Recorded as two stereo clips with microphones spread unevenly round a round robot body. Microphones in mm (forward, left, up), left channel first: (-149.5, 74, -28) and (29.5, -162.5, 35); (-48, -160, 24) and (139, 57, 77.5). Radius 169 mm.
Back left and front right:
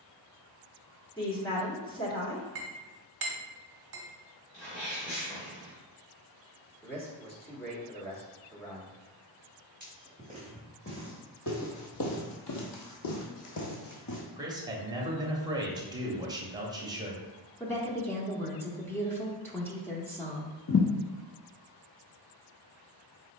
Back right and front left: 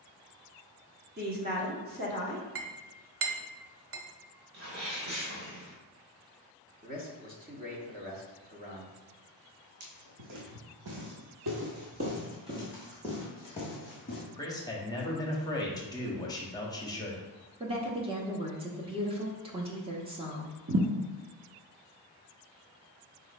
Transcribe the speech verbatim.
"Please, madam," said I. The risk was too great for the rest to run. Chris had never been afraid to do what she felt she should. Rebecca began the words of the beautiful twenty-third Psalm.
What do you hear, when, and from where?
1.2 s a woman speaking: 95° left, 1.0 m
2.5 s a clink: 5° left, 0.8 m
4.5 s a sneeze: 55° left, 1.6 m
6.8 s a man speaking: 90° left, 0.8 m
9.8 s footsteps: 40° left, 2.0 m; by 14.2 s 165° left, 1.8 m
14.4 s a man speaking: 140° right, 0.8 m
17.6 s a woman speaking: 115° left, 0.7 m
20.7 s a thud: 85° left, 0.8 m